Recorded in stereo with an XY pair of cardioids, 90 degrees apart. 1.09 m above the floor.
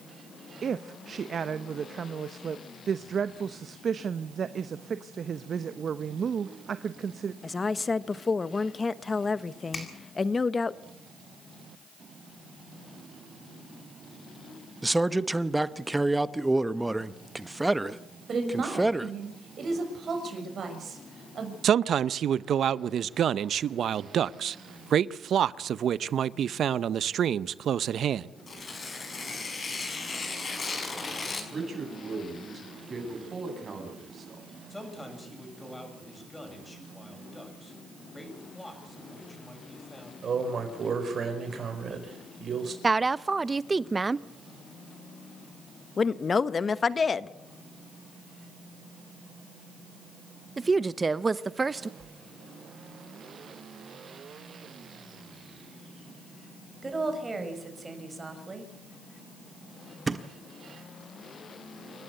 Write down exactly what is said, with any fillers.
If, she added with a tremulous lip, this dreadful suspicion that is affixed to his visit were removed, I could consider... As I said before, one can't tell everything, and no doubt... The sergeant turned back to carry out the order, muttering, Confederate? But in Confederate. My opinion, it is a paltry device. A... Sometimes he would go out with his gun and shoot wild ducks, great flocks of which might be found on the streams close at hand. Richard Williams gave a full account of himself. Sometimes he would go out with his gun and shoot wild ducks, great flocks of which might be found. Oh, my poor friend and comrade. You'll... About how far do you think, ma'am? Wouldn't know them if I did. The fugitive was the first... Good old Harry, said Sandy softly.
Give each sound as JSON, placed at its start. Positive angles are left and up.
{"t": 0.6, "sound": "a woman speaking", "azimuth_deg": -50, "distance_m": 0.9}
{"t": 7.4, "sound": "a woman speaking", "azimuth_deg": 35, "distance_m": 0.9}
{"t": 9.7, "sound": "a finger snap", "azimuth_deg": 30, "distance_m": 7.5}
{"t": 14.8, "sound": "a man speaking", "azimuth_deg": -10, "distance_m": 1.0}
{"t": 18.3, "sound": "a woman speaking", "azimuth_deg": -50, "distance_m": 6.5}
{"t": 21.6, "sound": "a man speaking", "azimuth_deg": -65, "distance_m": 0.6}
{"t": 28.5, "sound": "tearing paper", "azimuth_deg": 40, "distance_m": 5.5}
{"t": 31.5, "sound": "a man speaking", "azimuth_deg": -40, "distance_m": 8.0}
{"t": 34.7, "sound": "a man speaking", "azimuth_deg": 15, "distance_m": 7.5}
{"t": 40.2, "sound": "a man speaking", "azimuth_deg": -50, "distance_m": 4.5}
{"t": 42.8, "sound": "a woman speaking", "azimuth_deg": -25, "distance_m": 0.7}
{"t": 46.0, "sound": "a woman speaking", "azimuth_deg": 40, "distance_m": 0.9}
{"t": 50.6, "sound": "a woman speaking", "azimuth_deg": -25, "distance_m": 0.7}
{"t": 52.0, "sound": "a whoosh", "azimuth_deg": 0, "distance_m": 4.5}
{"t": 56.8, "sound": "a woman speaking", "azimuth_deg": -25, "distance_m": 5.0}
{"t": 60.1, "sound": "a thud", "azimuth_deg": -25, "distance_m": 1.4}